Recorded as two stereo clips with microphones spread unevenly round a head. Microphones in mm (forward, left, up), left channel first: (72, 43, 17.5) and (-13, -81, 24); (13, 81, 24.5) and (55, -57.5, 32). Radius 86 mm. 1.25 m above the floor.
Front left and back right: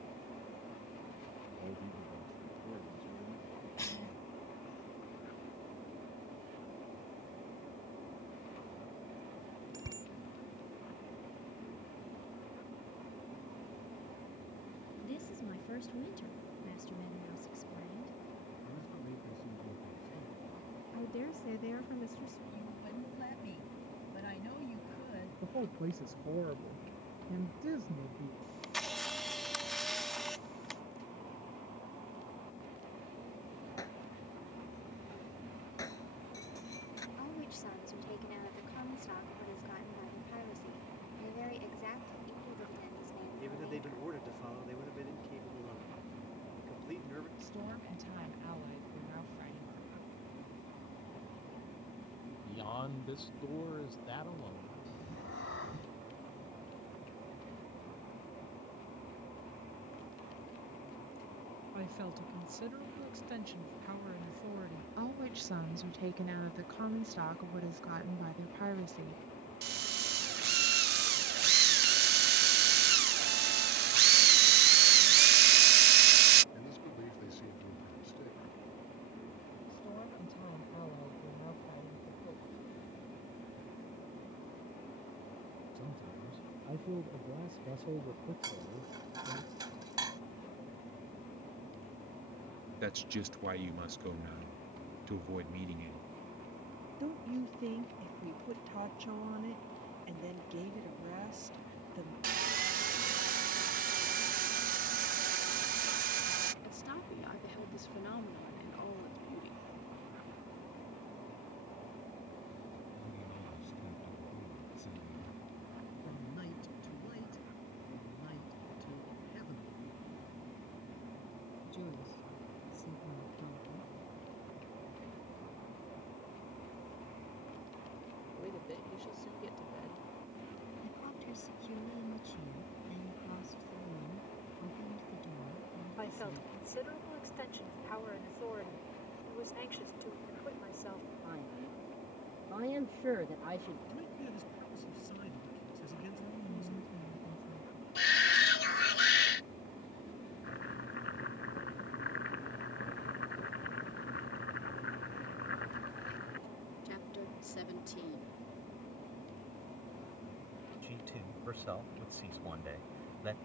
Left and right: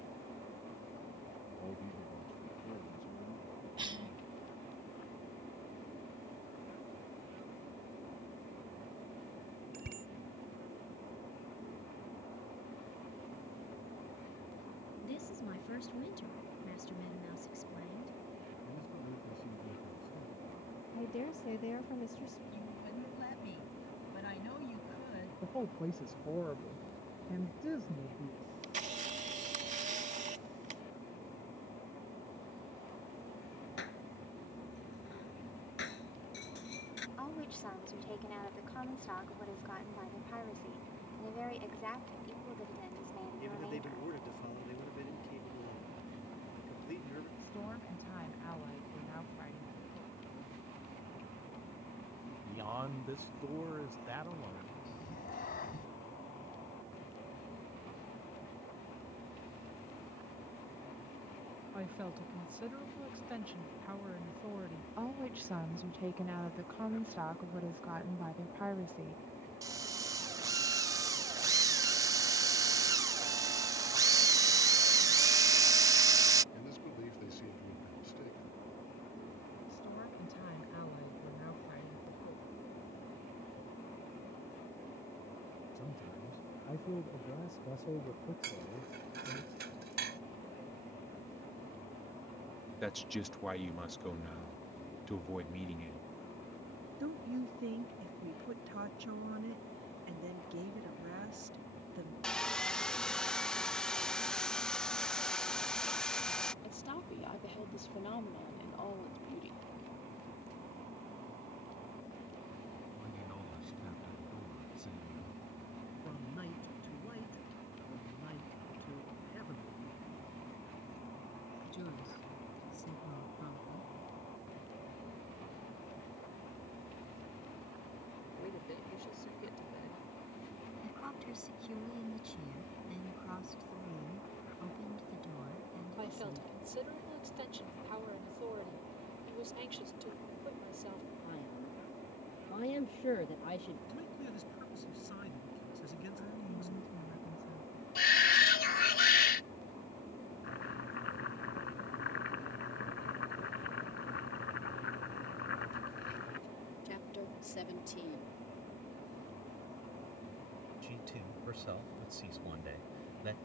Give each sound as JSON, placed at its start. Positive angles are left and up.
{"t": 1.6, "sound": "a man speaking", "azimuth_deg": -175}
{"t": 3.8, "sound": "a cough", "azimuth_deg": -15}
{"t": 9.7, "sound": "a bicycle bell", "azimuth_deg": -60}
{"t": 15.0, "sound": "a woman speaking", "azimuth_deg": 100}
{"t": 18.6, "sound": "a man speaking", "azimuth_deg": 85}
{"t": 20.9, "sound": "a woman speaking", "azimuth_deg": 60}
{"t": 22.5, "sound": "a woman speaking", "azimuth_deg": 100}
{"t": 25.4, "sound": "a woman speaking", "azimuth_deg": -165}
{"t": 28.4, "sound": "a camera shutter", "azimuth_deg": -35}
{"t": 33.8, "sound": "dishes clattering", "azimuth_deg": 130}
{"t": 37.2, "sound": "a woman speaking", "azimuth_deg": 25}
{"t": 43.4, "sound": "a man speaking", "azimuth_deg": 150}
{"t": 47.4, "sound": "a woman speaking", "azimuth_deg": -175}
{"t": 52.5, "sound": "a man speaking", "azimuth_deg": 0}
{"t": 54.9, "sound": "a cat meowing", "azimuth_deg": 80}
{"t": 61.7, "sound": "a woman speaking", "azimuth_deg": -155}
{"t": 65.0, "sound": "a woman speaking", "azimuth_deg": -155}
{"t": 69.6, "sound": "a drill", "azimuth_deg": -145}
{"t": 76.5, "sound": "a man speaking", "azimuth_deg": 85}
{"t": 79.7, "sound": "a woman speaking", "azimuth_deg": 120}
{"t": 85.8, "sound": "a man speaking", "azimuth_deg": 175}
{"t": 88.4, "sound": "dishes clattering", "azimuth_deg": -60}
{"t": 92.8, "sound": "a man speaking", "azimuth_deg": -165}
{"t": 97.0, "sound": "a woman speaking", "azimuth_deg": -80}
{"t": 102.2, "sound": "sawing", "azimuth_deg": -165}
{"t": 106.6, "sound": "a woman speaking", "azimuth_deg": 55}
{"t": 113.0, "sound": "a man speaking", "azimuth_deg": 10}
{"t": 116.0, "sound": "a man speaking", "azimuth_deg": 30}
{"t": 121.7, "sound": "a woman speaking", "azimuth_deg": 115}
{"t": 128.3, "sound": "a woman speaking", "azimuth_deg": 145}
{"t": 130.8, "sound": "a woman speaking", "azimuth_deg": 10}
{"t": 136.0, "sound": "a woman speaking", "azimuth_deg": -20}
{"t": 141.2, "sound": "a man speaking", "azimuth_deg": 160}
{"t": 143.9, "sound": "a man speaking", "azimuth_deg": 105}
{"t": 146.2, "sound": "a woman speaking", "azimuth_deg": 120}
{"t": 147.9, "sound": "a shout", "azimuth_deg": 85}
{"t": 150.4, "sound": "chopping", "azimuth_deg": 95}
{"t": 156.8, "sound": "a woman speaking", "azimuth_deg": 70}
{"t": 160.8, "sound": "a man speaking", "azimuth_deg": -45}